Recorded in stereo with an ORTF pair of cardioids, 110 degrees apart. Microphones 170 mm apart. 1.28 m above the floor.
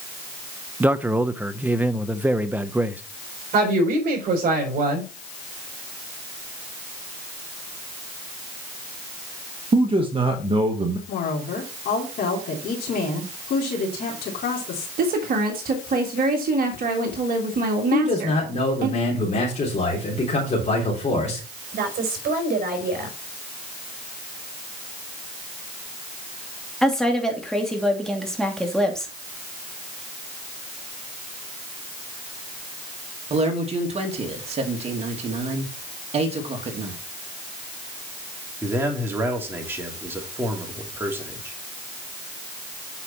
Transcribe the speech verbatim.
Doctor Oldacre gave in with a very bad grace. Have you read me Procyon one? Who does not know them? Moreover, all felt that each man who should attempt to cross the... This occurrence took place very soon after I went to live with my old master. Who does not know the and man who masters life and becomes a vital force? That's a splendid idea. At sight of it, the crazy boy began to smack his lips. Palermo, June twentieth, seventeen ninety-nine, eight o'clock at night. To them, his rattlesnake ship was a formidable personage.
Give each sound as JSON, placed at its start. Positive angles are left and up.
{"t": 0.8, "sound": "a man speaking", "azimuth_deg": -10, "distance_m": 0.9}
{"t": 3.5, "sound": "a woman speaking", "azimuth_deg": -55, "distance_m": 4.0}
{"t": 9.7, "sound": "a man speaking", "azimuth_deg": -30, "distance_m": 1.2}
{"t": 11.1, "sound": "a woman speaking", "azimuth_deg": 60, "distance_m": 3.5}
{"t": 15.0, "sound": "a woman speaking", "azimuth_deg": -55, "distance_m": 1.8}
{"t": 17.9, "sound": "a man speaking", "azimuth_deg": 40, "distance_m": 3.5}
{"t": 21.7, "sound": "a woman speaking", "azimuth_deg": -60, "distance_m": 4.5}
{"t": 26.8, "sound": "a woman speaking", "azimuth_deg": 5, "distance_m": 2.5}
{"t": 33.3, "sound": "a man speaking", "azimuth_deg": -35, "distance_m": 2.5}
{"t": 38.6, "sound": "a man speaking", "azimuth_deg": -15, "distance_m": 3.0}